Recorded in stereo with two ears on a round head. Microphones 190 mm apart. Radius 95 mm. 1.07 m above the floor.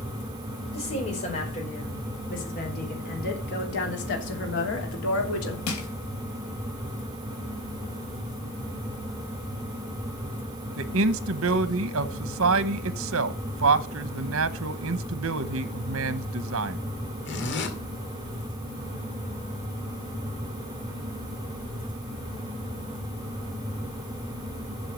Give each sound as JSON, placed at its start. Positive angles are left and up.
{"t": 0.7, "sound": "a woman speaking", "side_deg": 30, "distance_m": 5.0}
{"t": 5.7, "sound": "crushing", "side_deg": 70, "distance_m": 4.0}
{"t": 10.8, "sound": "a man speaking", "side_deg": -70, "distance_m": 0.8}
{"t": 17.2, "sound": "a zipper", "side_deg": 60, "distance_m": 2.0}